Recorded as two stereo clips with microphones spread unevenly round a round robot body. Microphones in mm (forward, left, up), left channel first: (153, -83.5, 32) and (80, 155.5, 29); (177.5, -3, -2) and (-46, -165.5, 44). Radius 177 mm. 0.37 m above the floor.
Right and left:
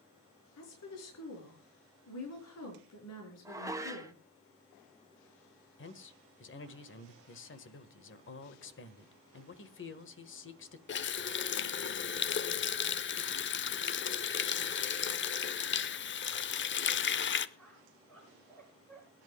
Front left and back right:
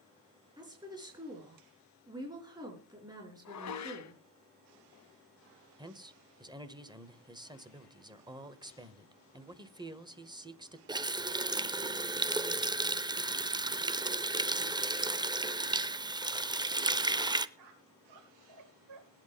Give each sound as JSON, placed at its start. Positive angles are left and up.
{"t": 0.6, "sound": "a woman speaking", "azimuth_deg": -65, "distance_m": 6.0}
{"t": 3.5, "sound": "dishes clattering", "azimuth_deg": 30, "distance_m": 1.8}
{"t": 5.8, "sound": "a man speaking", "azimuth_deg": -65, "distance_m": 1.8}
{"t": 10.9, "sound": "a running tap", "azimuth_deg": -65, "distance_m": 0.8}
{"t": 17.6, "sound": "a squeak", "azimuth_deg": -160, "distance_m": 4.0}